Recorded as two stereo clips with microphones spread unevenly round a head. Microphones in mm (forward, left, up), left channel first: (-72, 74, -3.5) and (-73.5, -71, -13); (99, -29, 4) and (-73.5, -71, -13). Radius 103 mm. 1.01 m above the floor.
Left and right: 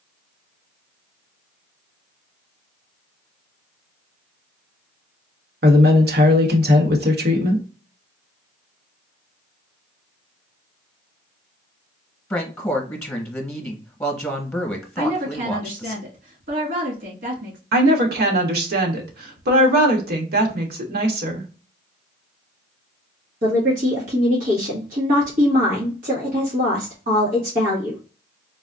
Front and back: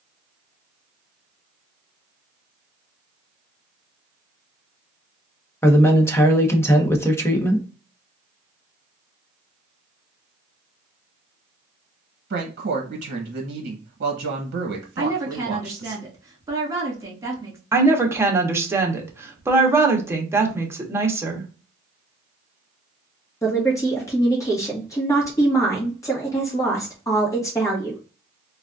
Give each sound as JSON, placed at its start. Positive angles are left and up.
{"t": 5.6, "sound": "a man speaking", "azimuth_deg": -65, "distance_m": 1.1}
{"t": 12.3, "sound": "a woman speaking", "azimuth_deg": 165, "distance_m": 1.1}
{"t": 15.0, "sound": "a woman speaking", "azimuth_deg": -95, "distance_m": 2.0}
{"t": 17.7, "sound": "a woman speaking", "azimuth_deg": -90, "distance_m": 1.2}
{"t": 23.4, "sound": "a woman speaking", "azimuth_deg": -60, "distance_m": 1.6}